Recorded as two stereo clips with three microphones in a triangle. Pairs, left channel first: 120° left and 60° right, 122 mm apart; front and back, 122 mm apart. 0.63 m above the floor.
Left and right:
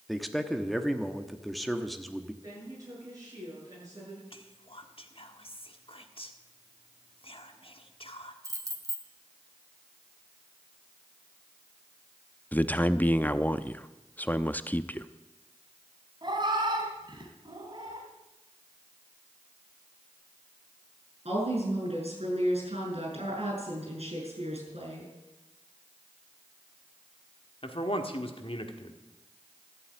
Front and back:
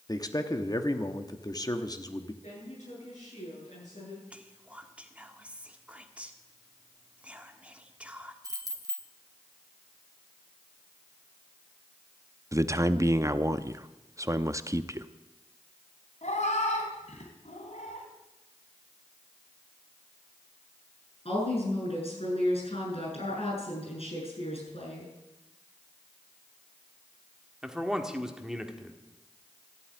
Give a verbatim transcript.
They expected at every moment that their services would be... Then he took his shield and said it... Do you want to know a secret? There are many talks. For the time being, I want you, so I must keep you. All these motives for Lear's conduct are absent in Shakespeare's play. And for once he was communicative.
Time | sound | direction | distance
0.1 | a man speaking | 30° left | 1.0 m
2.4 | a woman speaking | straight ahead | 9 m
4.3 | whispering | 100° left | 1.4 m
8.4 | keys jangling | 125° right | 1.7 m
12.5 | a man speaking | 175° left | 0.5 m
16.2 | a cat meowing | 10° right | 2 m
21.2 | a woman speaking | 30° right | 8 m
27.6 | a man speaking | 95° left | 1.4 m